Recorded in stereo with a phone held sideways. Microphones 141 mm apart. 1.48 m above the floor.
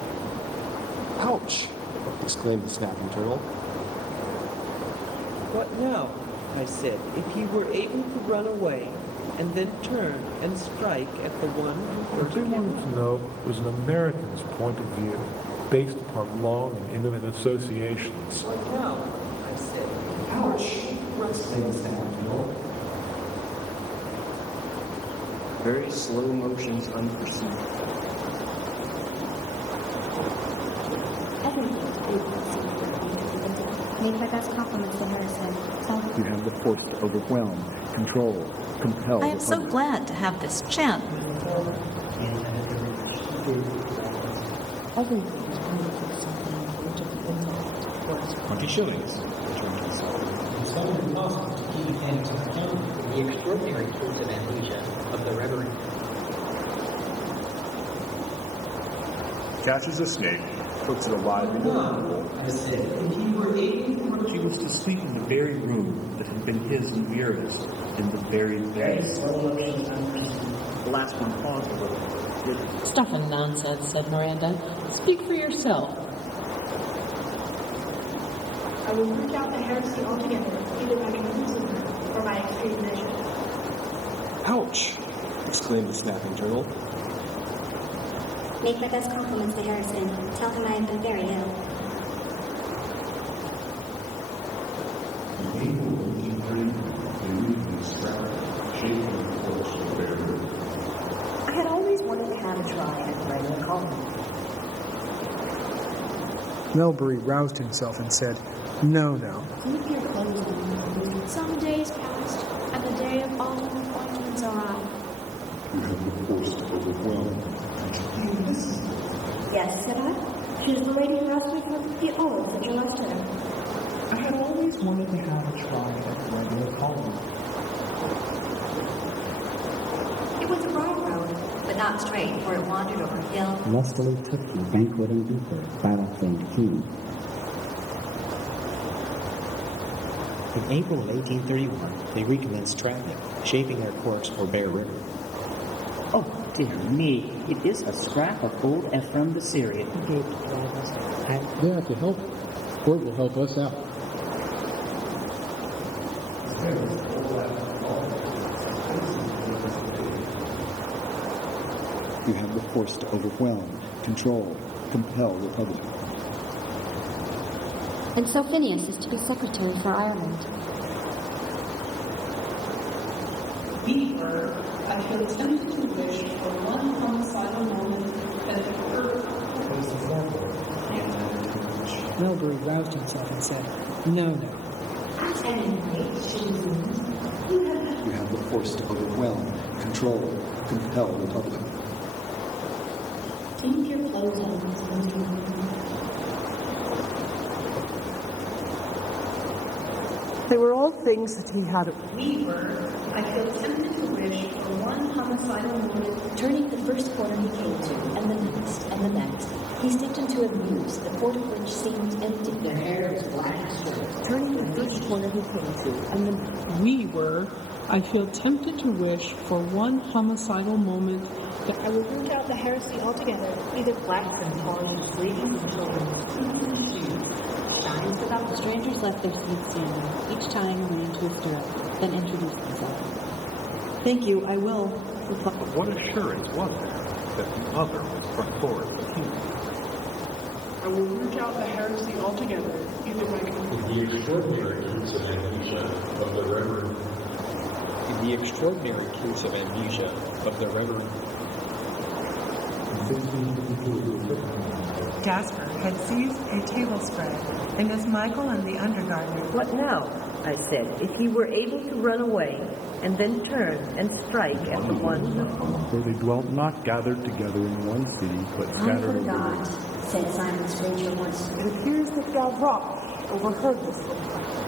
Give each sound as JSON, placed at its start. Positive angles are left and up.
{"t": 1.2, "sound": "a man speaking", "side_deg": -40, "distance_m": 0.8}
{"t": 5.5, "sound": "a woman speaking", "side_deg": -65, "distance_m": 1.3}
{"t": 12.2, "sound": "a man speaking", "side_deg": -15, "distance_m": 1.2}
{"t": 18.4, "sound": "a woman speaking", "side_deg": -40, "distance_m": 4.0}
{"t": 20.3, "sound": "a man speaking", "side_deg": -65, "distance_m": 8.0}
{"t": 25.6, "sound": "a man speaking", "side_deg": 25, "distance_m": 2.0}
{"t": 31.4, "sound": "a woman speaking", "side_deg": 55, "distance_m": 2.5}
{"t": 34.0, "sound": "a woman speaking", "side_deg": 30, "distance_m": 2.5}
{"t": 36.2, "sound": "a man speaking", "side_deg": -15, "distance_m": 0.7}
{"t": 39.2, "sound": "a woman speaking", "side_deg": 0, "distance_m": 1.4}
{"t": 41.1, "sound": "a man speaking", "side_deg": 15, "distance_m": 6.5}
{"t": 43.3, "sound": "a man speaking", "side_deg": -65, "distance_m": 4.5}
{"t": 45.0, "sound": "a woman speaking", "side_deg": -35, "distance_m": 1.8}
{"t": 48.5, "sound": "a man speaking", "side_deg": -65, "distance_m": 2.0}
{"t": 50.5, "sound": "a man speaking", "side_deg": -55, "distance_m": 6.0}
{"t": 53.0, "sound": "a man speaking", "side_deg": -50, "distance_m": 3.5}
{"t": 59.5, "sound": "a man speaking", "side_deg": 25, "distance_m": 1.4}
{"t": 61.4, "sound": "a woman speaking", "side_deg": -45, "distance_m": 7.5}
{"t": 64.3, "sound": "a man speaking", "side_deg": -85, "distance_m": 2.0}
{"t": 68.8, "sound": "a man speaking", "side_deg": -70, "distance_m": 9.5}
{"t": 70.8, "sound": "a woman speaking", "side_deg": 25, "distance_m": 2.5}
{"t": 72.8, "sound": "a woman speaking", "side_deg": 40, "distance_m": 1.6}
{"t": 78.8, "sound": "a woman speaking", "side_deg": -5, "distance_m": 7.0}
{"t": 84.4, "sound": "a man speaking", "side_deg": -50, "distance_m": 1.5}
{"t": 88.6, "sound": "a woman speaking", "side_deg": 45, "distance_m": 4.0}
{"t": 95.4, "sound": "a man speaking", "side_deg": -70, "distance_m": 5.5}
{"t": 101.5, "sound": "a woman speaking", "side_deg": 20, "distance_m": 3.5}
{"t": 106.7, "sound": "a man speaking", "side_deg": -25, "distance_m": 0.6}
{"t": 109.6, "sound": "a woman speaking", "side_deg": -85, "distance_m": 2.5}
{"t": 111.3, "sound": "a woman speaking", "side_deg": -5, "distance_m": 1.5}
{"t": 115.7, "sound": "a man speaking", "side_deg": -80, "distance_m": 3.0}
{"t": 118.1, "sound": "a man speaking", "side_deg": -70, "distance_m": 6.5}
{"t": 119.5, "sound": "a woman speaking", "side_deg": -85, "distance_m": 3.5}
{"t": 124.1, "sound": "a woman speaking", "side_deg": 80, "distance_m": 1.7}
{"t": 130.4, "sound": "a woman speaking", "side_deg": 0, "distance_m": 5.5}
{"t": 133.7, "sound": "a man speaking", "side_deg": -60, "distance_m": 0.9}
{"t": 140.6, "sound": "a man speaking", "side_deg": -65, "distance_m": 1.0}
{"t": 146.1, "sound": "a man speaking", "side_deg": 80, "distance_m": 1.0}
{"t": 149.9, "sound": "a man speaking", "side_deg": -70, "distance_m": 0.9}
{"t": 151.6, "sound": "a man speaking", "side_deg": -40, "distance_m": 0.7}
{"t": 156.4, "sound": "a man speaking", "side_deg": -75, "distance_m": 9.0}
{"t": 162.3, "sound": "a man speaking", "side_deg": 65, "distance_m": 0.8}
{"t": 168.2, "sound": "a woman speaking", "side_deg": -35, "distance_m": 1.2}
{"t": 173.7, "sound": "a woman speaking", "side_deg": -55, "distance_m": 9.5}
{"t": 179.7, "sound": "a man speaking", "side_deg": -80, "distance_m": 8.5}
{"t": 182.2, "sound": "a man speaking", "side_deg": -50, "distance_m": 0.8}
{"t": 185.2, "sound": "a woman speaking", "side_deg": -10, "distance_m": 6.0}
{"t": 188.0, "sound": "a man speaking", "side_deg": 0, "distance_m": 3.0}
{"t": 193.6, "sound": "a woman speaking", "side_deg": 55, "distance_m": 3.5}
{"t": 200.5, "sound": "a woman speaking", "side_deg": 20, "distance_m": 0.6}
{"t": 202.0, "sound": "a woman speaking", "side_deg": -75, "distance_m": 8.0}
{"t": 206.4, "sound": "a woman speaking", "side_deg": -65, "distance_m": 3.5}
{"t": 212.6, "sound": "a man speaking", "side_deg": 40, "distance_m": 5.5}
{"t": 214.2, "sound": "a woman speaking", "side_deg": -20, "distance_m": 1.2}
{"t": 216.7, "sound": "a woman speaking", "side_deg": 45, "distance_m": 0.6}
{"t": 221.8, "sound": "a woman speaking", "side_deg": 70, "distance_m": 1.9}
{"t": 224.1, "sound": "a woman speaking", "side_deg": 10, "distance_m": 4.5}
{"t": 228.5, "sound": "a woman speaking", "side_deg": 45, "distance_m": 0.9}
{"t": 234.1, "sound": "a woman speaking", "side_deg": -55, "distance_m": 1.6}
{"t": 235.6, "sound": "a man speaking", "side_deg": 15, "distance_m": 1.8}
{"t": 240.8, "sound": "a woman speaking", "side_deg": 5, "distance_m": 3.0}
{"t": 243.7, "sound": "a man speaking", "side_deg": -40, "distance_m": 6.0}
{"t": 248.1, "sound": "a man speaking", "side_deg": 55, "distance_m": 1.5}
{"t": 252.9, "sound": "a man speaking", "side_deg": -25, "distance_m": 4.0}
{"t": 255.2, "sound": "a woman speaking", "side_deg": -20, "distance_m": 2.0}
{"t": 259.5, "sound": "a woman speaking", "side_deg": 15, "distance_m": 1.5}
{"t": 264.5, "sound": "a man speaking", "side_deg": -45, "distance_m": 2.5}
{"t": 265.9, "sound": "a man speaking", "side_deg": -15, "distance_m": 0.8}
{"t": 268.7, "sound": "a woman speaking", "side_deg": -5, "distance_m": 2.5}
{"t": 271.6, "sound": "a woman speaking", "side_deg": -20, "distance_m": 2.5}